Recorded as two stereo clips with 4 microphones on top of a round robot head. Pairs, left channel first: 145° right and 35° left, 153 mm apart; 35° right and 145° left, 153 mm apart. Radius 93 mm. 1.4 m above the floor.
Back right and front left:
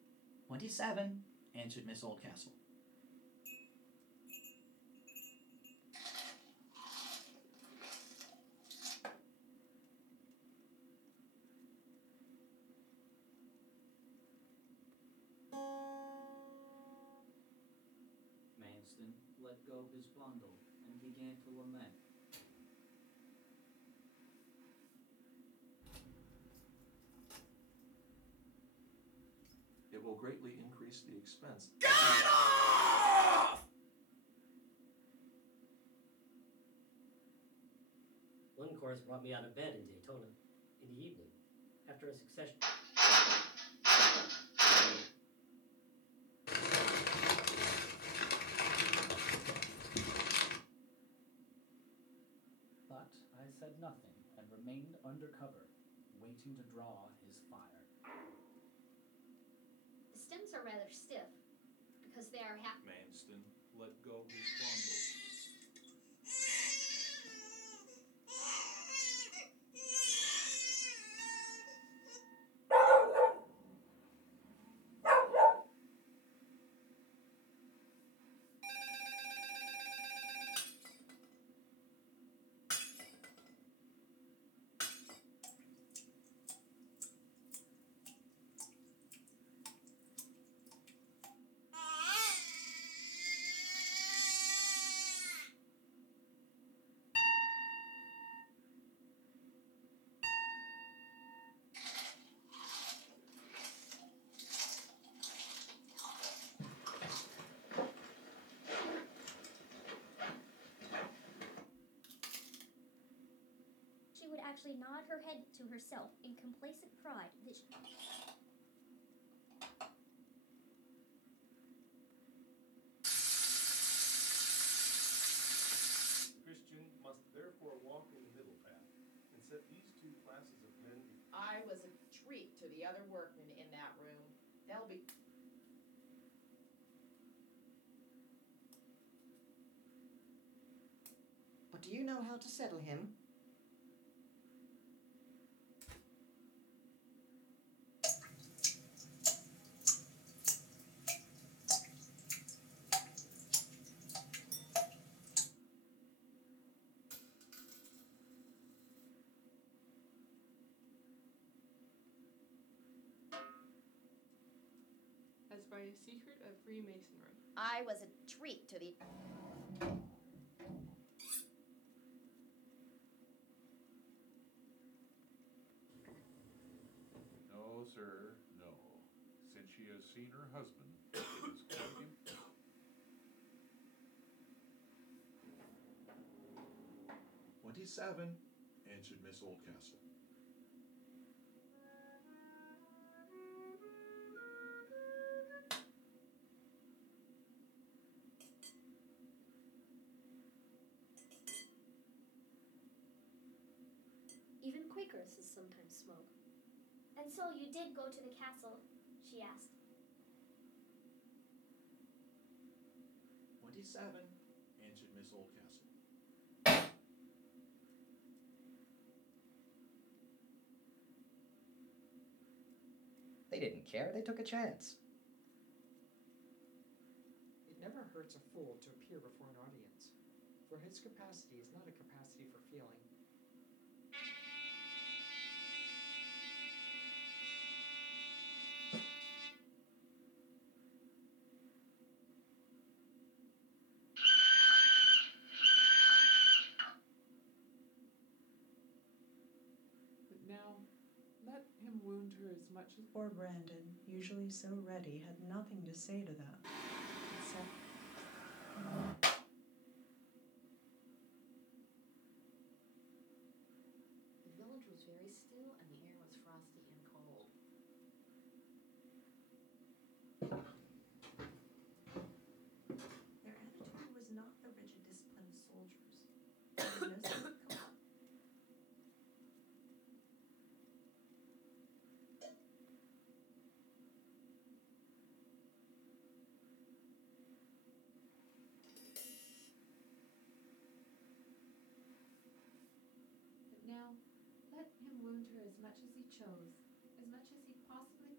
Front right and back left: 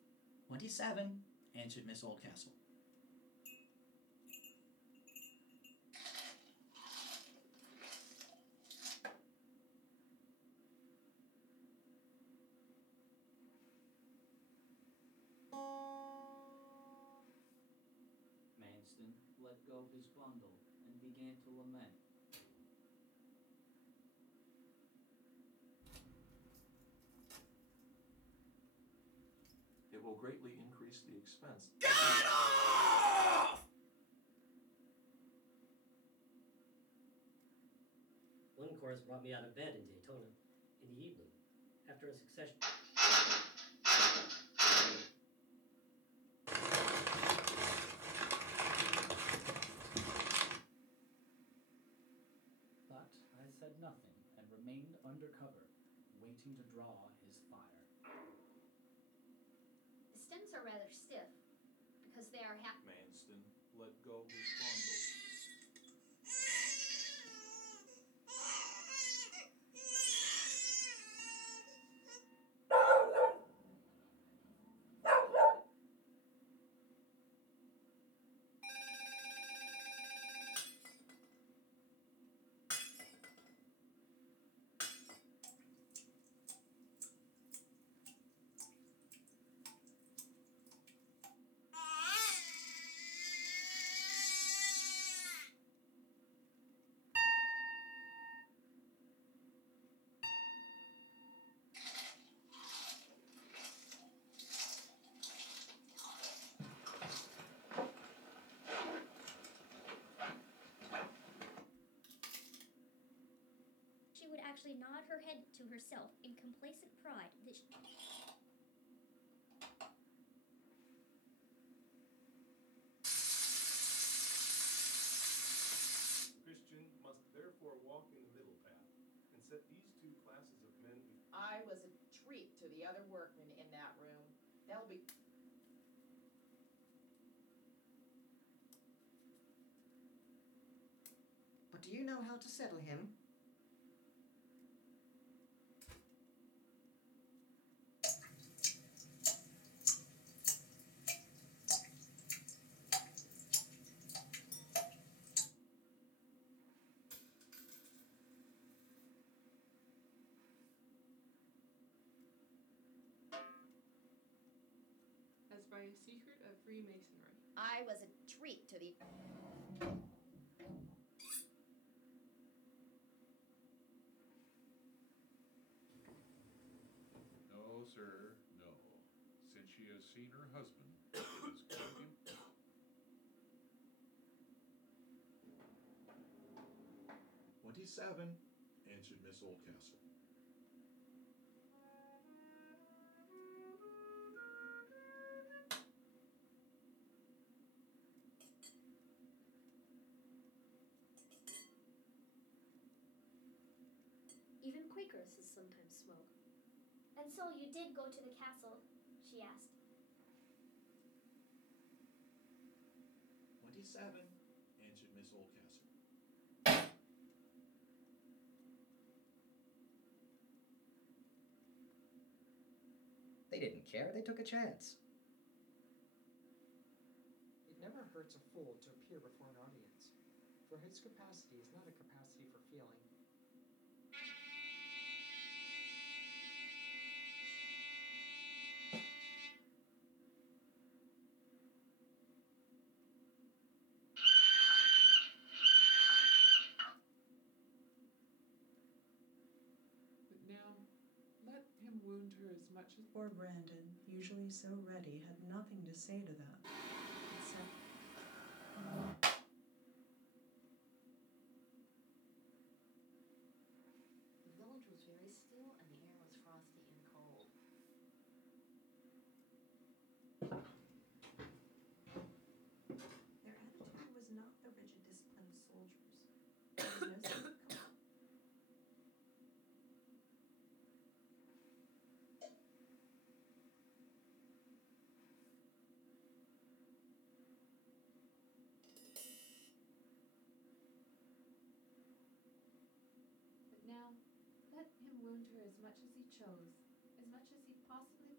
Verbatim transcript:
Twenty-seven, answered Miss Oldcastle. Manston let go of his bundle and began to lament. It will greatly increase the expense. Get off! One chorus brought me out of bed in Daytona in the evening after a succession. But I said nothing and remained under cover, waiting to draw his fire. The stems are rather stiff, because they are half... Manston let go of his bundle. Would actually nod her head to herself in complacent pride that she... Christian must therefore walk in the middle path and set these two classes of men... I was a treat to the other workmen in that room. They'll be... But do you know how to settle him? As by a secret of Freemasonry. I was a treat to the... No, sir, no. Since she has seen her husband, it is quite impossible. Twenty-seven, answered Miss Oldcastle. Even Quakeresses sometimes smoke. And so you did go to the castle, she asked. Twenty-seven, answered Miss Oldcastle. They didn't care, they took a chance. It never hurts a fool to appear before an audience, for his capacity is not a capacity for feeling. Now, let him wound her as much as... Poor Brandon, usually so ready, had nothing to say to that. Except... The village was very still and the air was frosty and cold. Their attitude was not the rigid discipline of soldiers. There was no sense of comfort. Now, let him wound her as much as he chose, as much as he possibly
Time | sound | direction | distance
0.5 | a man speaking | 45° right | 0.7 m
3.5 | a bell | 70° right | 0.7 m
5.9 | chewing | 105° left | 0.8 m
9.0 | chopping | 130° left | 1.0 m
15.5 | a guitar | 55° left | 1.3 m
18.6 | a man speaking | 105° left | 2 m
22.3 | a microwave | 95° left | 2.5 m
25.8 | keys jangling | 120° left | 0.9 m
29.9 | a man speaking | 60° left | 1.8 m
31.8 | a shout | 70° left | 2.5 m
38.6 | a man speaking | 100° left | 2.5 m
42.6 | a drill | 70° left | 2.5 m
46.5 | crumpling | 145° right | 0.6 m
52.9 | a man speaking | 145° left | 0.8 m
58.0 | a clunk | 110° left | 1.8 m
60.1 | a woman speaking | 85° left | 2 m
62.8 | a man speaking | 35° left | 0.9 m
64.3 | a baby crying | 170° left | 0.6 m
71.2 | a piano | 75° left | 1.5 m
72.7 | a dog barking | 90° left | 1.6 m
78.6 | a ringtone | 60° left | 1.4 m
80.6 | breaking glass | 95° right | 0.8 m
85.4 | dripping | 130° left | 0.8 m
91.7 | a baby crying | 25° right | 0.5 m
97.2 | a piano | 145° right | 0.9 m
100.2 | a piano | 10° right | 0.7 m
101.7 | chewing | 80° left | 3 m
106.6 | a zipper | 155° right | 0.9 m
111.7 | a crack | 85° left | 0.8 m
114.2 | a woman speaking | 70° right | 0.5 m
117.7 | a squeak | 105° left | 1.5 m
123.0 | frying | 80° left | 2.5 m
126.3 | a man speaking | 95° left | 2.5 m
131.3 | a woman speaking | 70° left | 1.3 m
135.1 | a pop | 40° right | 0.8 m
141.7 | a man speaking | 15° right | 0.6 m
145.8 | tearing paper | 45° left | 1.1 m
148.0 | dripping | 55° right | 0.6 m
154.5 | a clink | 20° left | 1.0 m
157.1 | a dropped coin | 80° left | 2.5 m
163.3 | a snare drum | 70° left | 2.5 m
165.5 | a woman speaking | 125° left | 0.8 m
167.6 | a woman speaking | 130° left | 0.5 m
169.0 | a sliding door | 70° left | 2.5 m
171.2 | cutlery clinking | 45° left | 0.6 m
175.9 | boiling | 110° left | 1.2 m
177.5 | a man speaking | 40° right | 0.7 m
181.1 | a cough | 75° left | 2.0 m
185.4 | footsteps | 145° left | 1.4 m
187.6 | a man speaking | 110° left | 1.5 m
191.7 | a flute | 70° left | 2 m
195.7 | a clap | 125° left | 1.0 m
198.4 | a clink | 85° left | 0.5 m
204.6 | a woman speaking | 5° right | 0.8 m
207.2 | a woman speaking | 80° left | 1.9 m
213.6 | a man speaking | 15° right | 0.7 m
216.7 | hammering | 120° left | 1.3 m
223.5 | a man speaking | 50° right | 0.6 m
227.7 | a man speaking | 75° left | 0.9 m
234.1 | a trumpet | 75° left | 3 m
238.9 | a snare drum | 150° right | 0.7 m
244.2 | a scream | 70° left | 2.5 m
250.3 | a woman speaking | 115° left | 0.8 m
253.1 | a woman speaking | 130° left | 0.8 m
256.6 | singing | 120° left | 0.6 m
259.2 | a clap | straight behind | 0.7 m
264.4 | a woman speaking | 70° left | 2.5 m
270.4 | footsteps | 145° right | 1.6 m
273.4 | a woman speaking | 90° left | 2.5 m
276.8 | a cough | 110° left | 0.8 m
282.4 | a cowbell | 90° left | 2.5 m
288.8 | tapping | 160° right | 0.6 m
293.7 | a woman speaking | 65° left | 2.5 m